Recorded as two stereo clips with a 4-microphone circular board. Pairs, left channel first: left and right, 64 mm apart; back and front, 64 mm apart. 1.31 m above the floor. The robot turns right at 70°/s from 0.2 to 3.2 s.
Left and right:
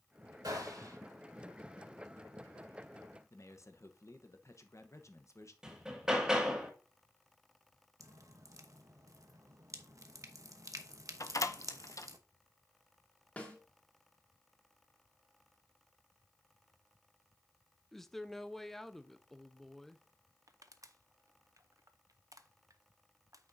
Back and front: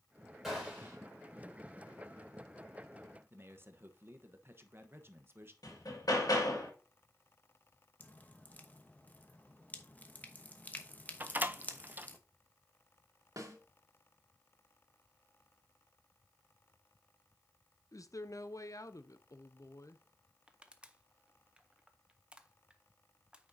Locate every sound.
0.4 s a gunshot: 90° right, 4.5 m; by 1.0 s 50° right, 4.5 m
3.3 s a man speaking: 50° left, 1.0 m
5.6 s hammering: 170° right, 2 m
8.0 s dripping: 120° right, 0.9 m
11.2 s a door slam: 55° left, 0.6 m
13.4 s a snare drum: 20° left, 2.5 m
17.9 s a woman speaking: 175° left, 0.7 m
20.5 s crushing: 75° right, 0.7 m